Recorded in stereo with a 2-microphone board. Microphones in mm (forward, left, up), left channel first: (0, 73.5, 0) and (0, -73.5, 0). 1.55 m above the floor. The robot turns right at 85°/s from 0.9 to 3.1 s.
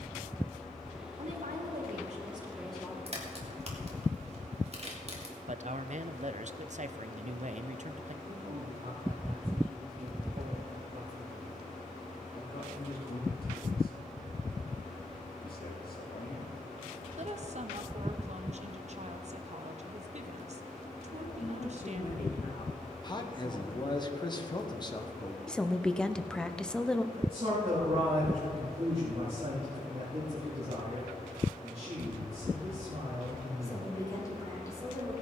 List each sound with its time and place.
1.2 s a woman speaking: 130° right, 2.5 m; by 3.0 s 25° left, 2.5 m
3.1 s a crack: 40° right (ahead or behind), 2 m; by 5.3 s 45° right (ahead or behind), 2 m
5.5 s a man speaking: 50° right (ahead or behind), 0.5 m
8.2 s a man speaking: 60° right (ahead or behind), 4 m
12.3 s a man speaking: 85° left, 2.5 m
17.2 s a woman speaking: 50° right (ahead or behind), 0.9 m
21.1 s a woman speaking: 60° left (ahead or behind), 2.5 m
23.0 s a man speaking: 30° left (ahead or behind), 1.3 m
25.5 s a woman speaking: 5° left (ahead or behind), 0.6 m
27.1 s a man speaking: 40° right (ahead or behind), 3 m
33.6 s a woman speaking: 20° left (ahead or behind), 4 m